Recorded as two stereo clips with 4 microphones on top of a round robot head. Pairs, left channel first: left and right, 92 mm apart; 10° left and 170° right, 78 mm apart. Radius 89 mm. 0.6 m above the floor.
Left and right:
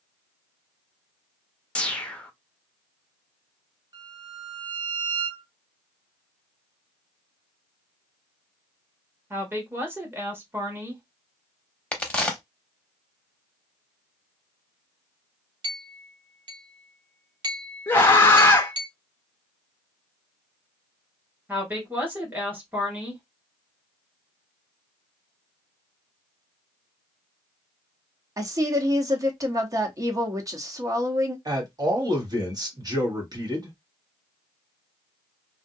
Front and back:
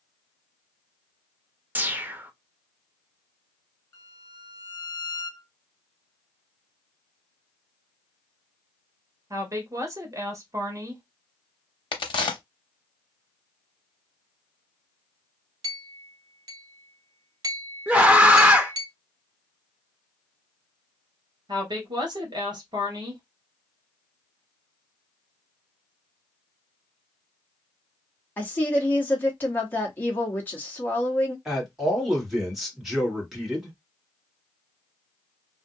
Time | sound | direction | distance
1.8 | a whoosh | 150° left | 0.6 m
3.9 | a violin | 45° right | 1.0 m
9.3 | a woman speaking | 145° right | 1.1 m
11.9 | a crack | 15° left | 0.6 m
15.6 | a clink | 130° right | 0.5 m
17.9 | a scream | 125° left | 0.6 m
21.5 | a woman speaking | 160° right | 1.6 m
28.4 | a woman speaking | 50° right | 1.0 m
31.4 | a man speaking | 85° right | 1.5 m